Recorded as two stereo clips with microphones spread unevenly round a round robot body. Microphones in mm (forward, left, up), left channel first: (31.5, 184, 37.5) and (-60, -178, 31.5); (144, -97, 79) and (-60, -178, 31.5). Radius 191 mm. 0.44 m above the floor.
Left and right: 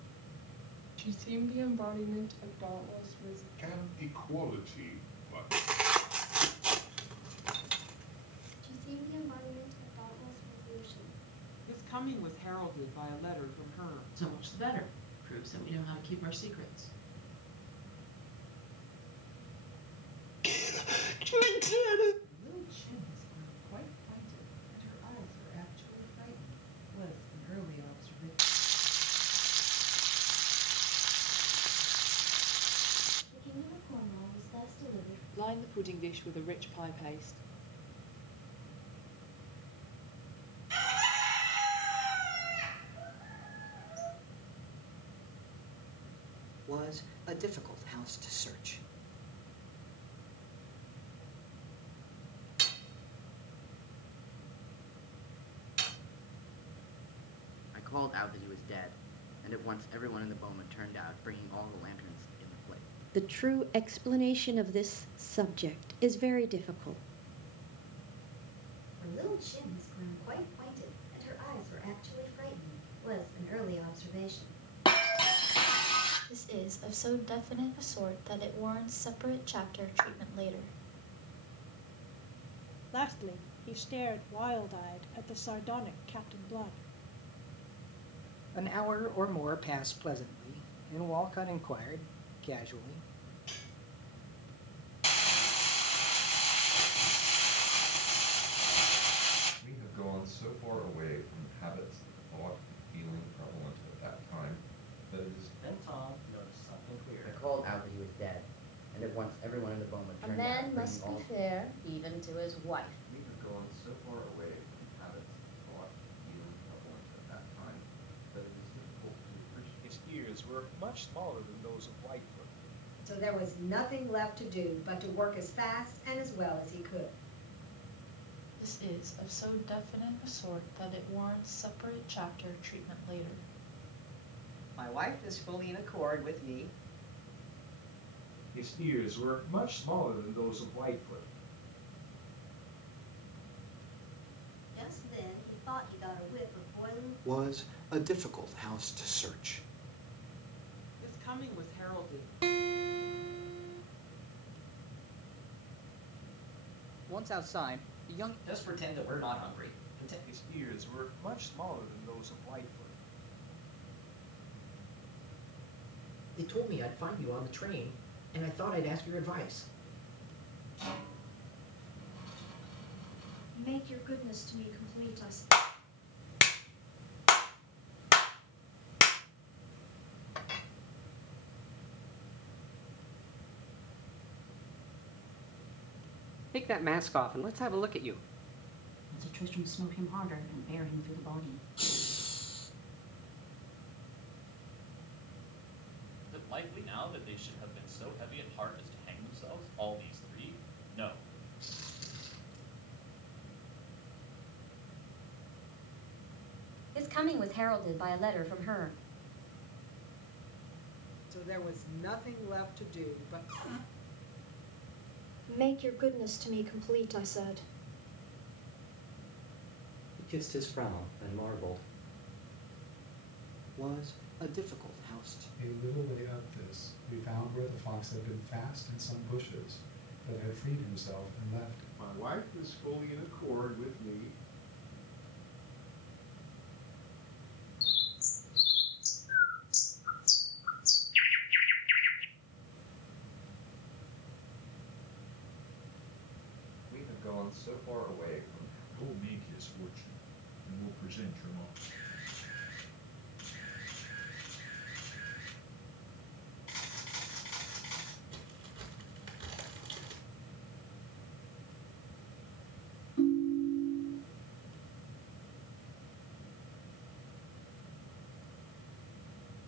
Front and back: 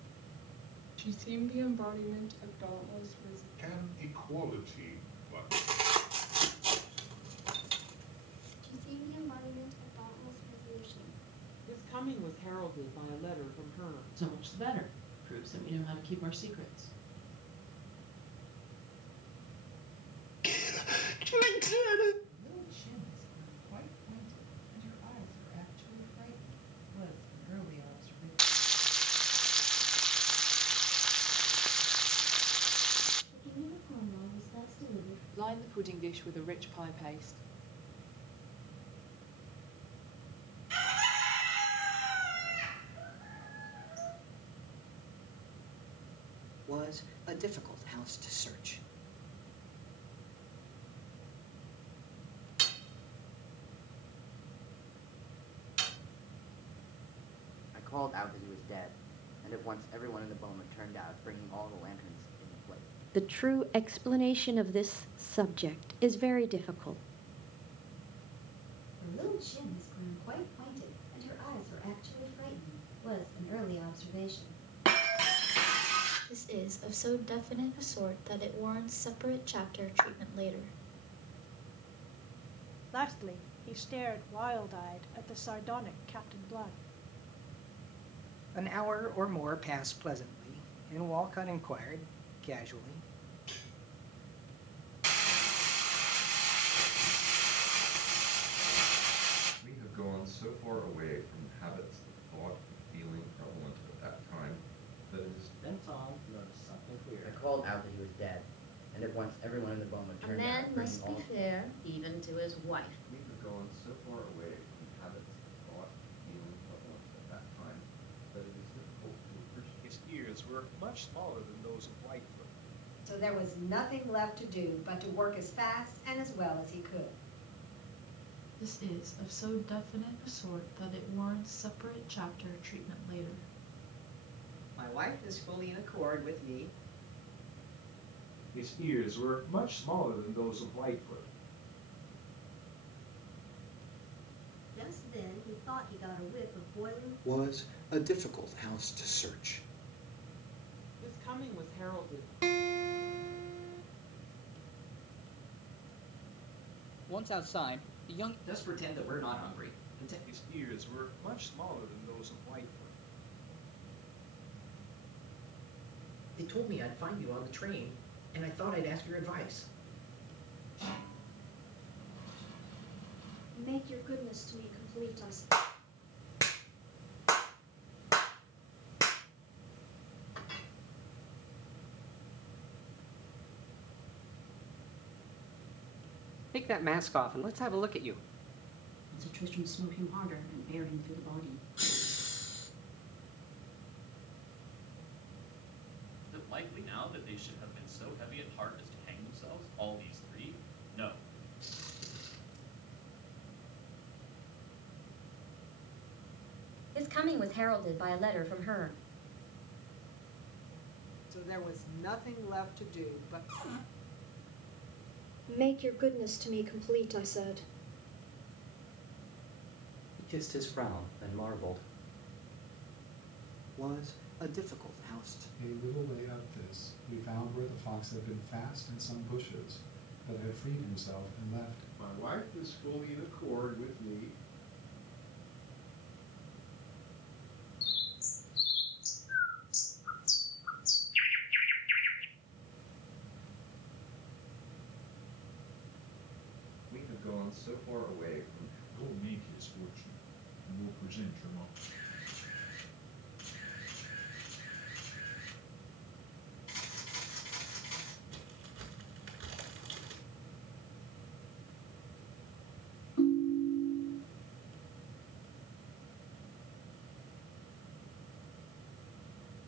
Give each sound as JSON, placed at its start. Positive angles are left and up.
{"t": 1.0, "sound": "a woman speaking", "azimuth_deg": -145, "distance_m": 2.5}
{"t": 3.6, "sound": "a man speaking", "azimuth_deg": 145, "distance_m": 7.0}
{"t": 5.5, "sound": "tearing paper", "azimuth_deg": 170, "distance_m": 1.2}
{"t": 8.6, "sound": "a woman speaking", "azimuth_deg": -165, "distance_m": 3.0}
{"t": 11.7, "sound": "a woman speaking", "azimuth_deg": 85, "distance_m": 1.2}
{"t": 14.2, "sound": "a woman speaking", "azimuth_deg": 135, "distance_m": 4.0}
{"t": 20.4, "sound": "a sneeze", "azimuth_deg": 30, "distance_m": 0.8}
{"t": 22.2, "sound": "a woman speaking", "azimuth_deg": 140, "distance_m": 6.5}
{"t": 28.4, "sound": "frying", "azimuth_deg": -70, "distance_m": 0.6}
{"t": 33.3, "sound": "a woman speaking", "azimuth_deg": 95, "distance_m": 3.0}
{"t": 35.3, "sound": "a woman speaking", "azimuth_deg": 135, "distance_m": 1.3}
{"t": 40.7, "sound": "a bird", "azimuth_deg": 175, "distance_m": 5.5}
{"t": 46.7, "sound": "a man speaking", "azimuth_deg": -160, "distance_m": 1.9}
{"t": 52.6, "sound": "hammering", "azimuth_deg": -170, "distance_m": 3.0}
{"t": 57.7, "sound": "a man speaking", "azimuth_deg": 105, "distance_m": 0.8}
{"t": 63.1, "sound": "a woman speaking", "azimuth_deg": -120, "distance_m": 0.7}
{"t": 69.0, "sound": "a woman speaking", "azimuth_deg": 50, "distance_m": 6.5}
{"t": 74.8, "sound": "breaking glass", "azimuth_deg": 155, "distance_m": 1.2}
{"t": 76.3, "sound": "a woman speaking", "azimuth_deg": -150, "distance_m": 2.0}
{"t": 80.0, "sound": "a clap", "azimuth_deg": -45, "distance_m": 0.6}
{"t": 82.9, "sound": "a woman speaking", "azimuth_deg": 130, "distance_m": 0.8}
{"t": 88.5, "sound": "a man speaking", "azimuth_deg": 140, "distance_m": 0.8}
{"t": 93.5, "sound": "cutlery clinking", "azimuth_deg": 50, "distance_m": 6.5}
{"t": 95.0, "sound": "crumpling", "azimuth_deg": 150, "distance_m": 1.6}
{"t": 99.6, "sound": "a man speaking", "azimuth_deg": 145, "distance_m": 7.5}
{"t": 105.6, "sound": "a man speaking", "azimuth_deg": 110, "distance_m": 3.5}
{"t": 107.2, "sound": "a man speaking", "azimuth_deg": -5, "distance_m": 2.5}
{"t": 110.2, "sound": "a woman speaking", "azimuth_deg": -5, "distance_m": 2.0}
{"t": 113.1, "sound": "a man speaking", "azimuth_deg": 45, "distance_m": 5.0}
{"t": 119.8, "sound": "a man speaking", "azimuth_deg": 180, "distance_m": 1.8}
{"t": 123.1, "sound": "a woman speaking", "azimuth_deg": 15, "distance_m": 3.5}
{"t": 128.6, "sound": "a woman speaking", "azimuth_deg": 70, "distance_m": 2.0}
{"t": 134.8, "sound": "a man speaking", "azimuth_deg": 165, "distance_m": 4.0}
{"t": 138.5, "sound": "a man speaking", "azimuth_deg": 35, "distance_m": 2.5}
{"t": 144.8, "sound": "a woman speaking", "azimuth_deg": 95, "distance_m": 4.5}
{"t": 147.2, "sound": "a man speaking", "azimuth_deg": -15, "distance_m": 1.7}
{"t": 151.0, "sound": "a woman speaking", "azimuth_deg": 120, "distance_m": 2.0}
{"t": 152.4, "sound": "a guitar", "azimuth_deg": -175, "distance_m": 0.9}
{"t": 157.1, "sound": "a man speaking", "azimuth_deg": -40, "distance_m": 0.7}
{"t": 158.4, "sound": "a man speaking", "azimuth_deg": 50, "distance_m": 4.0}
{"t": 160.2, "sound": "a man speaking", "azimuth_deg": 175, "distance_m": 2.5}
{"t": 166.4, "sound": "a man speaking", "azimuth_deg": 155, "distance_m": 6.5}
{"t": 170.8, "sound": "a rattle", "azimuth_deg": 55, "distance_m": 6.5}
{"t": 173.5, "sound": "a woman speaking", "azimuth_deg": 100, "distance_m": 5.0}
{"t": 175.5, "sound": "a clap", "azimuth_deg": 105, "distance_m": 1.0}
{"t": 180.3, "sound": "a clink", "azimuth_deg": 70, "distance_m": 1.2}
{"t": 186.5, "sound": "a man speaking", "azimuth_deg": 180, "distance_m": 1.2}
{"t": 189.1, "sound": "a woman speaking", "azimuth_deg": 160, "distance_m": 4.0}
{"t": 191.8, "sound": "laughter", "azimuth_deg": 5, "distance_m": 1.2}
{"t": 196.3, "sound": "a man speaking", "azimuth_deg": 180, "distance_m": 3.0}
{"t": 201.6, "sound": "a crack", "azimuth_deg": 55, "distance_m": 6.5}
{"t": 206.9, "sound": "a woman speaking", "azimuth_deg": -155, "distance_m": 2.5}
{"t": 211.3, "sound": "a woman speaking", "azimuth_deg": 20, "distance_m": 1.6}
{"t": 213.5, "sound": "a cupboard door", "azimuth_deg": 20, "distance_m": 2.5}
{"t": 215.5, "sound": "a woman speaking", "azimuth_deg": -135, "distance_m": 1.5}
{"t": 220.2, "sound": "a man speaking", "azimuth_deg": 15, "distance_m": 1.7}
{"t": 223.8, "sound": "a man speaking", "azimuth_deg": -160, "distance_m": 1.3}
{"t": 225.6, "sound": "a man speaking", "azimuth_deg": 50, "distance_m": 7.0}
{"t": 232.0, "sound": "a man speaking", "azimuth_deg": 35, "distance_m": 3.5}
{"t": 237.8, "sound": "a bird", "azimuth_deg": 40, "distance_m": 0.7}
{"t": 246.9, "sound": "a man speaking", "azimuth_deg": 150, "distance_m": 7.0}
{"t": 248.9, "sound": "a man speaking", "azimuth_deg": 60, "distance_m": 6.5}
{"t": 251.8, "sound": "a camera shutter", "azimuth_deg": 40, "distance_m": 5.0}
{"t": 258.3, "sound": "a crack", "azimuth_deg": 180, "distance_m": 5.5}
{"t": 263.2, "sound": "a ringtone", "azimuth_deg": 10, "distance_m": 2.0}